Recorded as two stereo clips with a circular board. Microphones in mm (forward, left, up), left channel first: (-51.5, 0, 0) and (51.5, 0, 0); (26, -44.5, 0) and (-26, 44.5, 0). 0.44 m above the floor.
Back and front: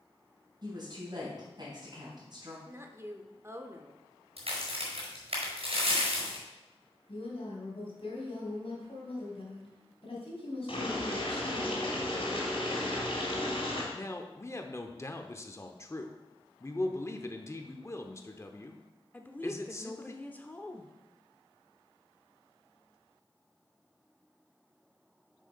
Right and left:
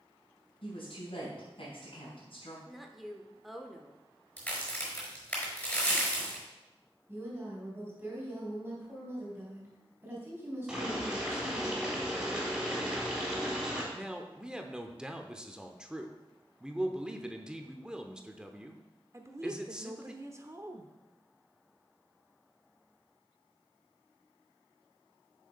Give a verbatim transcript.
He was too late, thanks to Captain Strong. Not you. Oh, no. You and I were both very young when my poor mother died, but I think you must be... Now, we have no doubt this is all true. We will believe it, indeed we will, Mister W. I believe is that simply... nobody is home.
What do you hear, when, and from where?
0.6 s a woman speaking: 40° right, 3 m
2.7 s a woman speaking: 30° left, 0.8 m
4.4 s a crack: 15° left, 4.5 m
7.1 s a woman speaking: 175° right, 3 m
10.7 s boiling: 155° right, 3.5 m
13.9 s a man speaking: 170° right, 0.8 m
19.1 s a woman speaking: 125° left, 0.8 m